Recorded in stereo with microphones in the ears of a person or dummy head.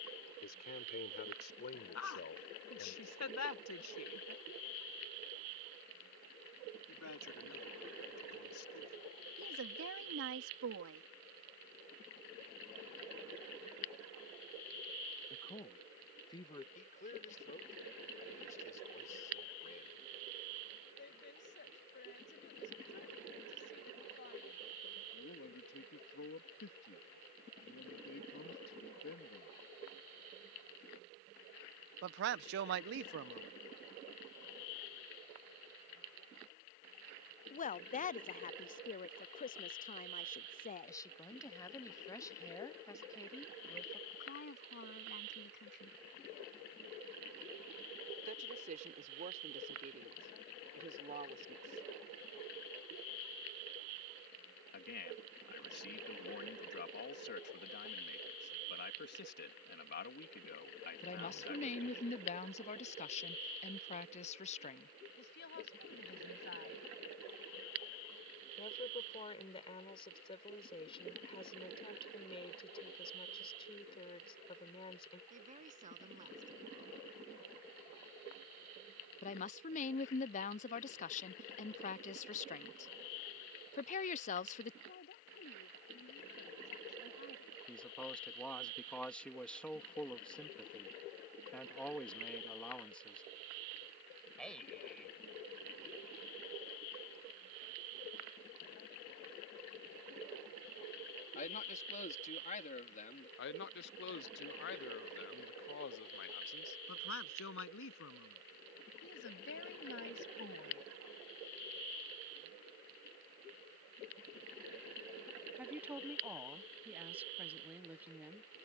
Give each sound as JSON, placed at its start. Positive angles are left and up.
{"t": 0.4, "sound": "a man speaking", "side_deg": 45}
{"t": 1.9, "sound": "a woman speaking", "side_deg": 85}
{"t": 6.9, "sound": "a man speaking", "side_deg": 75}
{"t": 9.4, "sound": "a woman speaking", "side_deg": -70}
{"t": 15.3, "sound": "a man speaking", "side_deg": 25}
{"t": 16.8, "sound": "a man speaking", "side_deg": 40}
{"t": 21.0, "sound": "a woman speaking", "side_deg": 55}
{"t": 25.1, "sound": "a man speaking", "side_deg": 60}
{"t": 32.0, "sound": "a man speaking", "side_deg": -60}
{"t": 37.5, "sound": "a woman speaking", "side_deg": 40}
{"t": 40.9, "sound": "a woman speaking", "side_deg": 15}
{"t": 44.1, "sound": "a woman speaking", "side_deg": 60}
{"t": 48.3, "sound": "a woman speaking", "side_deg": -40}
{"t": 54.7, "sound": "a man speaking", "side_deg": 55}
{"t": 61.0, "sound": "a woman speaking", "side_deg": 35}
{"t": 65.2, "sound": "a woman speaking", "side_deg": 55}
{"t": 68.6, "sound": "a woman speaking", "side_deg": 30}
{"t": 75.3, "sound": "a woman speaking", "side_deg": -35}
{"t": 79.2, "sound": "a woman speaking", "side_deg": 40}
{"t": 84.8, "sound": "a woman speaking", "side_deg": 50}
{"t": 87.7, "sound": "a man speaking", "side_deg": 5}
{"t": 94.4, "sound": "a man speaking", "side_deg": 5}
{"t": 101.3, "sound": "a man speaking", "side_deg": 40}
{"t": 103.4, "sound": "a man speaking", "side_deg": 60}
{"t": 106.9, "sound": "a man speaking", "side_deg": 70}
{"t": 109.0, "sound": "a woman speaking", "side_deg": 65}
{"t": 115.6, "sound": "a woman speaking", "side_deg": -10}